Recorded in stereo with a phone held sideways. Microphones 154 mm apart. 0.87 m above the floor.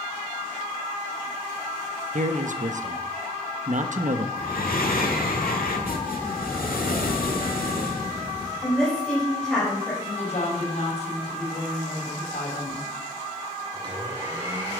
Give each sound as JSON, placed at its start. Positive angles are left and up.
{"t": 2.1, "sound": "a man speaking", "side_deg": -60, "distance_m": 0.9}
{"t": 4.4, "sound": "breathing", "side_deg": 85, "distance_m": 1.6}
{"t": 8.6, "sound": "a woman speaking", "side_deg": 5, "distance_m": 4.5}
{"t": 10.0, "sound": "a woman speaking", "side_deg": 45, "distance_m": 4.5}
{"t": 13.7, "sound": "a blender", "side_deg": -30, "distance_m": 6.0}